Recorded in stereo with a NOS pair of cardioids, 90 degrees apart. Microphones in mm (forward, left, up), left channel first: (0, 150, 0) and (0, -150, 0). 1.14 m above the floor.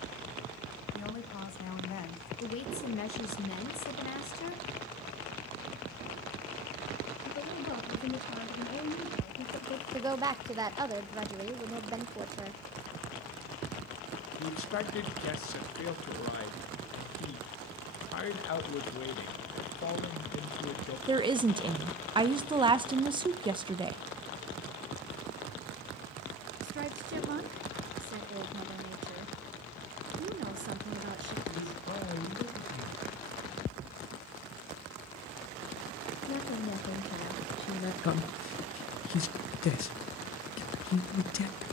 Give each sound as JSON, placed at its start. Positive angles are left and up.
{"t": 0.9, "sound": "a woman speaking", "azimuth_deg": 55, "distance_m": 1.8}
{"t": 2.4, "sound": "a woman speaking", "azimuth_deg": 45, "distance_m": 1.2}
{"t": 7.2, "sound": "a woman speaking", "azimuth_deg": 50, "distance_m": 2.0}
{"t": 9.9, "sound": "a woman speaking", "azimuth_deg": -10, "distance_m": 0.7}
{"t": 14.4, "sound": "a man speaking", "azimuth_deg": 45, "distance_m": 0.9}
{"t": 21.1, "sound": "a woman speaking", "azimuth_deg": -15, "distance_m": 0.7}
{"t": 26.6, "sound": "a woman speaking", "azimuth_deg": -40, "distance_m": 0.9}
{"t": 31.5, "sound": "a man speaking", "azimuth_deg": 35, "distance_m": 4.5}
{"t": 36.3, "sound": "a woman speaking", "azimuth_deg": 40, "distance_m": 0.9}
{"t": 38.0, "sound": "a man speaking", "azimuth_deg": 45, "distance_m": 0.6}